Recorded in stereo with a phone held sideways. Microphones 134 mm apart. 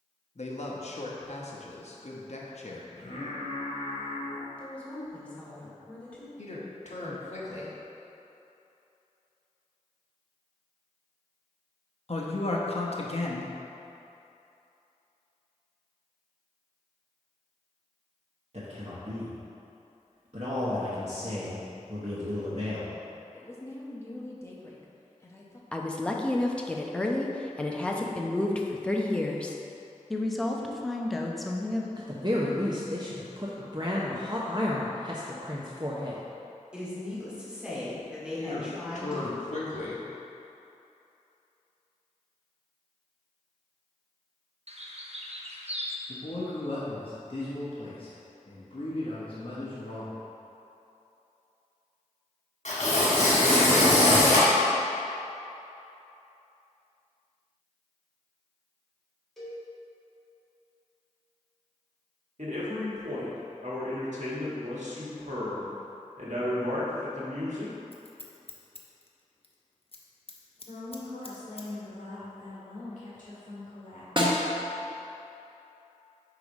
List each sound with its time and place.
0.3 s a man speaking: 55° left (ahead or behind), 0.8 m
2.9 s singing: 55° left (ahead or behind), 1.2 m
4.6 s a woman speaking: 10° left (ahead or behind), 1.3 m
6.4 s a man speaking: 60° left (ahead or behind), 1.2 m
12.1 s a man speaking: 50° left (ahead or behind), 0.8 m
18.5 s a man speaking: 55° right (ahead or behind), 1.0 m
23.3 s a woman speaking: 20° left (ahead or behind), 0.9 m
25.7 s a woman speaking: 10° left (ahead or behind), 0.5 m
30.1 s a woman speaking: centre (ahead or behind), 0.6 m
32.0 s a woman speaking: 35° right (ahead or behind), 0.5 m
36.7 s a woman speaking: 5° right (ahead or behind), 1.9 m
38.4 s a man speaking: 65° left (ahead or behind), 1.5 m
44.7 s a bird: 55° right (ahead or behind), 0.5 m
46.1 s a man speaking: 45° left (ahead or behind), 1.0 m
52.6 s tearing paper: 70° left (ahead or behind), 1.9 m
59.4 s a cowbell: centre (ahead or behind), 1.7 m
62.4 s a man speaking: 65° right (ahead or behind), 1.5 m
67.9 s scissors: 45° left (ahead or behind), 0.6 m
70.7 s a woman speaking: 75° left (ahead or behind), 1.7 m
74.2 s a snare drum: 40° right (ahead or behind), 0.8 m